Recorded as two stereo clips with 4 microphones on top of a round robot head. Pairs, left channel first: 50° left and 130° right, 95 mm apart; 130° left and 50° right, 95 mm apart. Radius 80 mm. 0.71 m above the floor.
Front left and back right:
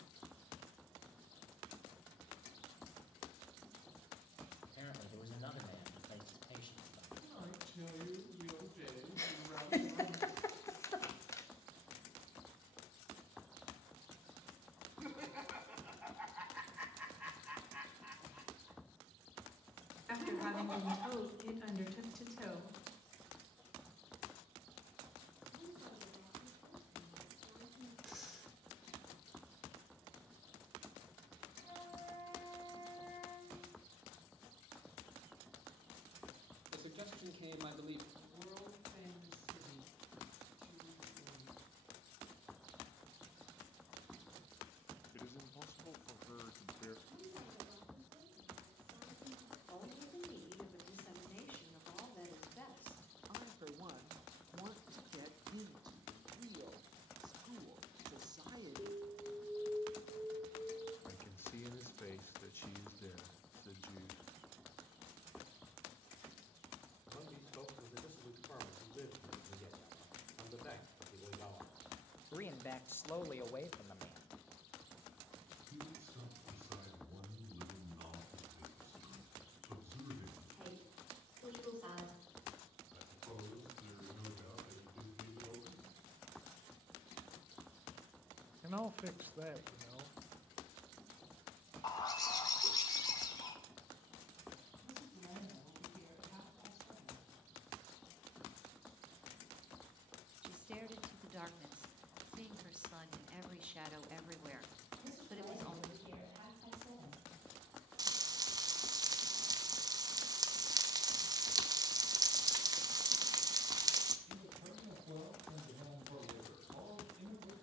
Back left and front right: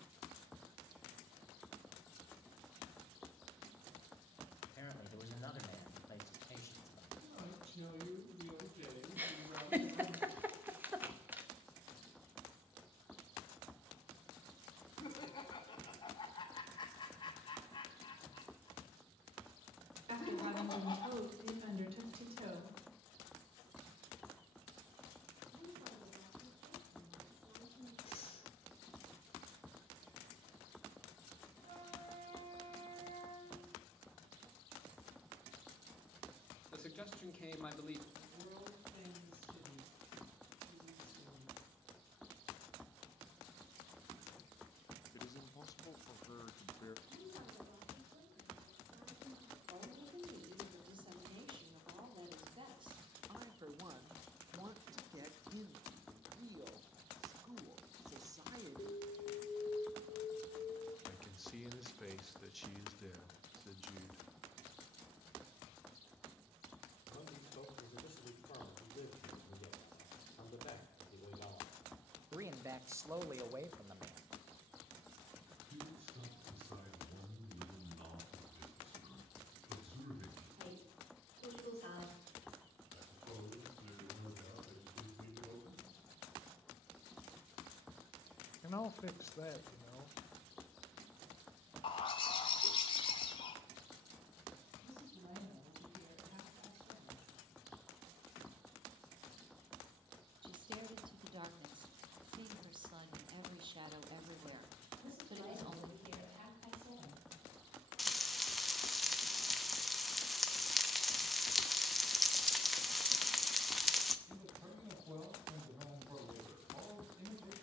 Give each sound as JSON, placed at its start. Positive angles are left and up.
{"t": 4.6, "sound": "a man speaking", "azimuth_deg": 75, "distance_m": 2.0}
{"t": 7.1, "sound": "a man speaking", "azimuth_deg": -40, "distance_m": 5.0}
{"t": 9.2, "sound": "a giggle", "azimuth_deg": 10, "distance_m": 1.1}
{"t": 15.0, "sound": "laughter", "azimuth_deg": 150, "distance_m": 1.5}
{"t": 20.1, "sound": "a woman speaking", "azimuth_deg": -40, "distance_m": 3.0}
{"t": 25.5, "sound": "a woman speaking", "azimuth_deg": -80, "distance_m": 3.0}
{"t": 28.1, "sound": "breathing", "azimuth_deg": 140, "distance_m": 1.9}
{"t": 31.6, "sound": "a flute", "azimuth_deg": -65, "distance_m": 4.5}
{"t": 36.7, "sound": "a man speaking", "azimuth_deg": -150, "distance_m": 1.6}
{"t": 38.1, "sound": "a woman speaking", "azimuth_deg": -65, "distance_m": 6.5}
{"t": 45.1, "sound": "a man speaking", "azimuth_deg": 100, "distance_m": 0.6}
{"t": 47.1, "sound": "a woman speaking", "azimuth_deg": -60, "distance_m": 4.5}
{"t": 49.7, "sound": "a woman speaking", "azimuth_deg": -20, "distance_m": 2.0}
{"t": 53.3, "sound": "a woman speaking", "azimuth_deg": -95, "distance_m": 0.8}
{"t": 58.8, "sound": "an alarm", "azimuth_deg": 160, "distance_m": 2.0}
{"t": 61.1, "sound": "a man speaking", "azimuth_deg": 35, "distance_m": 0.9}
{"t": 67.1, "sound": "a man speaking", "azimuth_deg": 120, "distance_m": 2.5}
{"t": 72.3, "sound": "a man speaking", "azimuth_deg": -5, "distance_m": 0.7}
{"t": 75.7, "sound": "a man speaking", "azimuth_deg": -65, "distance_m": 6.0}
{"t": 80.6, "sound": "a woman speaking", "azimuth_deg": -55, "distance_m": 7.0}
{"t": 82.9, "sound": "a man speaking", "azimuth_deg": -40, "distance_m": 5.5}
{"t": 88.6, "sound": "a man speaking", "azimuth_deg": 170, "distance_m": 0.6}
{"t": 91.8, "sound": "a bird", "azimuth_deg": 100, "distance_m": 1.6}
{"t": 94.8, "sound": "a woman speaking", "azimuth_deg": -35, "distance_m": 6.0}
{"t": 100.4, "sound": "a woman speaking", "azimuth_deg": -55, "distance_m": 1.2}
{"t": 105.0, "sound": "a woman speaking", "azimuth_deg": -75, "distance_m": 5.0}
{"t": 108.0, "sound": "frying", "azimuth_deg": -140, "distance_m": 1.0}
{"t": 114.3, "sound": "a man speaking", "azimuth_deg": -115, "distance_m": 4.5}